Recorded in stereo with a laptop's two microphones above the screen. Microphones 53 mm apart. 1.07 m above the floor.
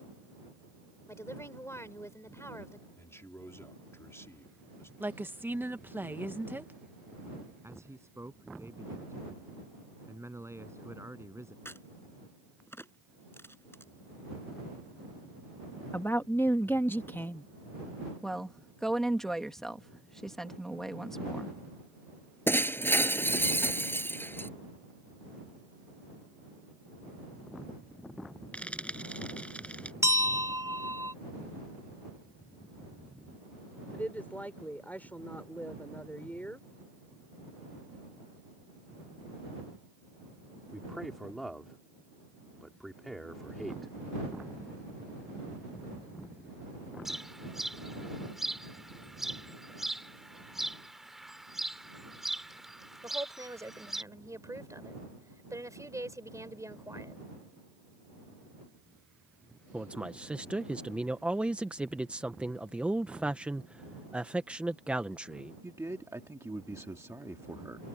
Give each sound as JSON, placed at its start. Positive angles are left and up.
{"t": 1.1, "sound": "a woman speaking", "side_deg": 60}
{"t": 3.0, "sound": "a man speaking", "side_deg": 55}
{"t": 5.0, "sound": "a woman speaking", "side_deg": -40}
{"t": 7.6, "sound": "a man speaking", "side_deg": -60}
{"t": 11.7, "sound": "a crack", "side_deg": 50}
{"t": 15.9, "sound": "a woman speaking", "side_deg": 45}
{"t": 18.2, "sound": "a woman speaking", "side_deg": 10}
{"t": 22.5, "sound": "breaking glass", "side_deg": 45}
{"t": 28.5, "sound": "frying", "side_deg": 20}
{"t": 30.0, "sound": "a bell", "side_deg": -70}
{"t": 33.9, "sound": "a woman speaking", "side_deg": 30}
{"t": 40.7, "sound": "a man speaking", "side_deg": 5}
{"t": 47.0, "sound": "a bird", "side_deg": -5}
{"t": 53.0, "sound": "a woman speaking", "side_deg": -80}
{"t": 59.7, "sound": "a man speaking", "side_deg": -20}
{"t": 65.6, "sound": "a man speaking", "side_deg": -70}